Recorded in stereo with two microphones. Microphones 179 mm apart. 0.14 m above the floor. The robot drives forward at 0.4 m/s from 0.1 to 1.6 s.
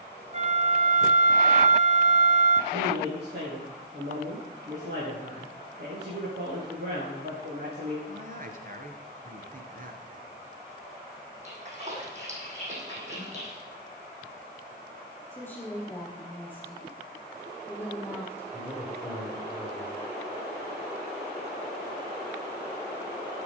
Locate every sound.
0.3 s a flute: 40° right (ahead or behind), 0.9 m; by 2.6 s 45° right (ahead or behind), 0.8 m
2.7 s a man speaking: 70° right (ahead or behind), 5 m
8.1 s a man speaking: 50° right (ahead or behind), 1.9 m
11.4 s a splash: 40° right (ahead or behind), 5 m
15.3 s a woman speaking: 10° left (ahead or behind), 8.5 m
18.5 s a man speaking: 5° right (ahead or behind), 5 m